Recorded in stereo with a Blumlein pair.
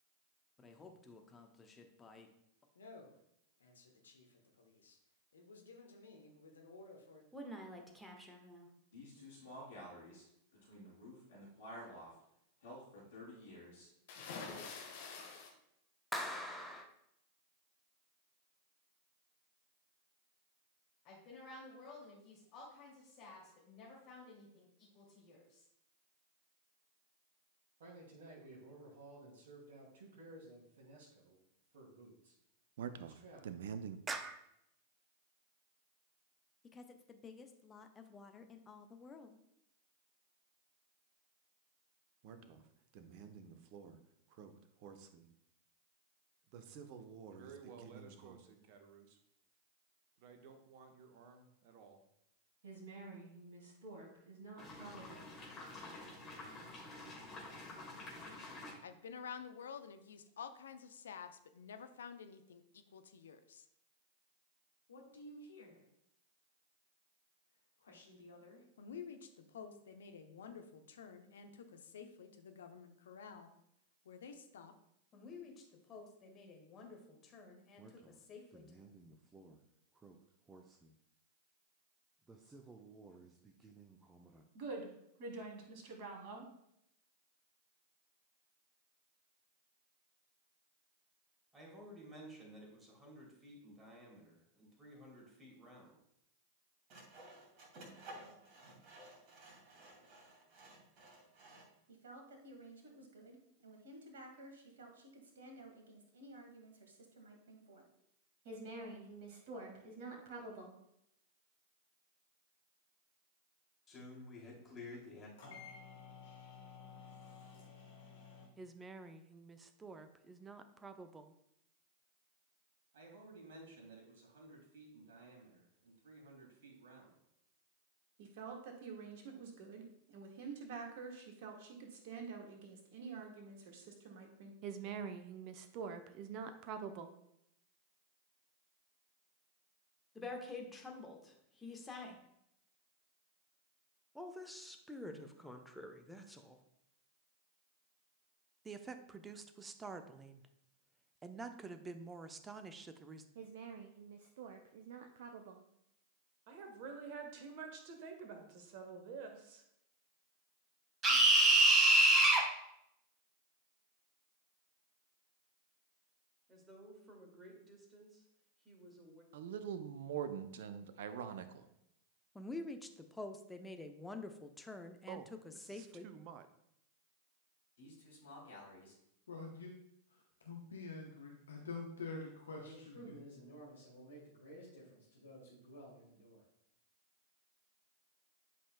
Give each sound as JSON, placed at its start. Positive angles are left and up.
{"t": 0.6, "sound": "a man speaking", "azimuth_deg": 20, "distance_m": 1.0}
{"t": 2.8, "sound": "a man speaking", "azimuth_deg": 65, "distance_m": 1.3}
{"t": 7.3, "sound": "a woman speaking", "azimuth_deg": 0, "distance_m": 1.5}
{"t": 8.9, "sound": "a man speaking", "azimuth_deg": 65, "distance_m": 3.5}
{"t": 14.1, "sound": "a splash", "azimuth_deg": 50, "distance_m": 1.3}
{"t": 16.1, "sound": "a clap", "azimuth_deg": 5, "distance_m": 0.9}
{"t": 21.1, "sound": "a woman speaking", "azimuth_deg": 40, "distance_m": 2.5}
{"t": 27.8, "sound": "a man speaking", "azimuth_deg": -60, "distance_m": 2.5}
{"t": 32.8, "sound": "a man speaking", "azimuth_deg": -60, "distance_m": 0.5}
{"t": 34.1, "sound": "a clap", "azimuth_deg": -15, "distance_m": 0.6}
{"t": 36.6, "sound": "a woman speaking", "azimuth_deg": 25, "distance_m": 0.8}
{"t": 42.2, "sound": "a man speaking", "azimuth_deg": -45, "distance_m": 0.9}
{"t": 47.4, "sound": "a man speaking", "azimuth_deg": -50, "distance_m": 1.2}
{"t": 52.6, "sound": "a woman speaking", "azimuth_deg": -55, "distance_m": 2.0}
{"t": 54.6, "sound": "boiling", "azimuth_deg": 30, "distance_m": 2.5}
{"t": 58.8, "sound": "a woman speaking", "azimuth_deg": 65, "distance_m": 0.5}
{"t": 64.9, "sound": "a woman speaking", "azimuth_deg": 65, "distance_m": 1.5}
{"t": 68.8, "sound": "a woman speaking", "azimuth_deg": 60, "distance_m": 0.8}
{"t": 75.1, "sound": "a woman speaking", "azimuth_deg": 30, "distance_m": 1.7}
{"t": 77.8, "sound": "a man speaking", "azimuth_deg": -15, "distance_m": 0.7}
{"t": 84.5, "sound": "a woman speaking", "azimuth_deg": -45, "distance_m": 2.0}
{"t": 91.5, "sound": "a man speaking", "azimuth_deg": -10, "distance_m": 3.0}
{"t": 96.9, "sound": "sawing", "azimuth_deg": -40, "distance_m": 2.5}
{"t": 101.9, "sound": "a woman speaking", "azimuth_deg": -65, "distance_m": 1.6}
{"t": 108.5, "sound": "a woman speaking", "azimuth_deg": -50, "distance_m": 2.0}
{"t": 113.9, "sound": "a man speaking", "azimuth_deg": 25, "distance_m": 3.0}
{"t": 115.4, "sound": "a microwave", "azimuth_deg": 55, "distance_m": 2.0}
{"t": 118.6, "sound": "a woman speaking", "azimuth_deg": -15, "distance_m": 0.7}
{"t": 122.9, "sound": "a man speaking", "azimuth_deg": -60, "distance_m": 2.5}
{"t": 128.2, "sound": "a woman speaking", "azimuth_deg": -55, "distance_m": 1.7}
{"t": 134.6, "sound": "a woman speaking", "azimuth_deg": -40, "distance_m": 0.6}
{"t": 140.2, "sound": "a woman speaking", "azimuth_deg": 15, "distance_m": 1.5}
{"t": 144.2, "sound": "a woman speaking", "azimuth_deg": 0, "distance_m": 0.9}
{"t": 148.7, "sound": "a woman speaking", "azimuth_deg": -15, "distance_m": 0.7}
{"t": 153.3, "sound": "a woman speaking", "azimuth_deg": -60, "distance_m": 0.6}
{"t": 156.5, "sound": "a woman speaking", "azimuth_deg": -45, "distance_m": 1.5}
{"t": 161.0, "sound": "a scream", "azimuth_deg": -15, "distance_m": 2.5}
{"t": 166.5, "sound": "a woman speaking", "azimuth_deg": -15, "distance_m": 2.0}
{"t": 169.3, "sound": "a man speaking", "azimuth_deg": -60, "distance_m": 0.6}
{"t": 172.3, "sound": "a woman speaking", "azimuth_deg": 10, "distance_m": 0.7}
{"t": 175.1, "sound": "a man speaking", "azimuth_deg": -40, "distance_m": 0.6}
{"t": 177.8, "sound": "a man speaking", "azimuth_deg": 65, "distance_m": 3.5}
{"t": 179.3, "sound": "a man speaking", "azimuth_deg": 70, "distance_m": 0.8}
{"t": 182.6, "sound": "a man speaking", "azimuth_deg": 70, "distance_m": 2.5}